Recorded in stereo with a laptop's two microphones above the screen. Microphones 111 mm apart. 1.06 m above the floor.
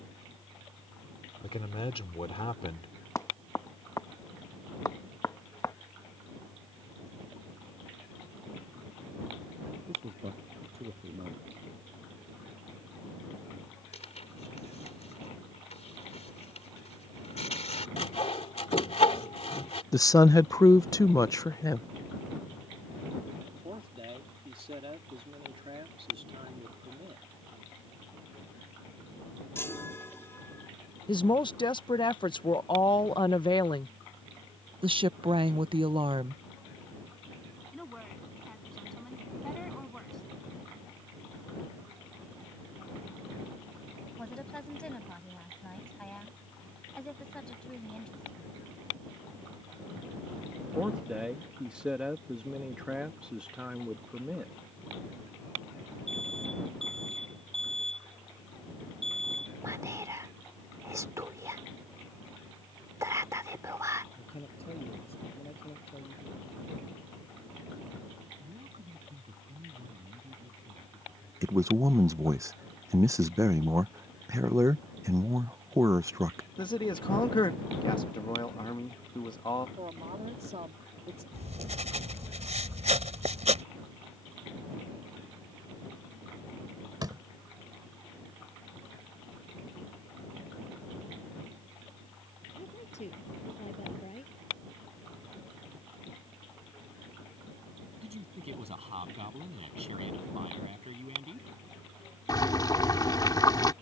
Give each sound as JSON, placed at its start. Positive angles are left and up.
{"t": 1.4, "sound": "a man speaking", "side_deg": 60}
{"t": 3.1, "sound": "knocking", "side_deg": 30}
{"t": 9.9, "sound": "a man speaking", "side_deg": -70}
{"t": 13.9, "sound": "tearing paper", "side_deg": 75}
{"t": 18.0, "sound": "sawing", "side_deg": 70}
{"t": 19.9, "sound": "a woman speaking", "side_deg": 30}
{"t": 23.5, "sound": "a man speaking", "side_deg": -55}
{"t": 29.6, "sound": "a chime", "side_deg": 25}
{"t": 31.1, "sound": "a woman speaking", "side_deg": 45}
{"t": 34.8, "sound": "a woman speaking", "side_deg": -50}
{"t": 37.7, "sound": "a woman speaking", "side_deg": 5}
{"t": 44.2, "sound": "a woman speaking", "side_deg": 10}
{"t": 50.6, "sound": "a man speaking", "side_deg": -10}
{"t": 56.1, "sound": "an alarm", "side_deg": -55}
{"t": 59.6, "sound": "whispering", "side_deg": -30}
{"t": 64.2, "sound": "a man speaking", "side_deg": 60}
{"t": 68.4, "sound": "a man speaking", "side_deg": -80}
{"t": 71.4, "sound": "a man speaking", "side_deg": -30}
{"t": 76.6, "sound": "a man speaking", "side_deg": 45}
{"t": 79.8, "sound": "a woman speaking", "side_deg": -65}
{"t": 81.3, "sound": "writing", "side_deg": -85}
{"t": 87.0, "sound": "a door slam", "side_deg": -35}
{"t": 92.6, "sound": "a woman speaking", "side_deg": 80}
{"t": 98.0, "sound": "a man speaking", "side_deg": -65}
{"t": 102.3, "sound": "boiling", "side_deg": 35}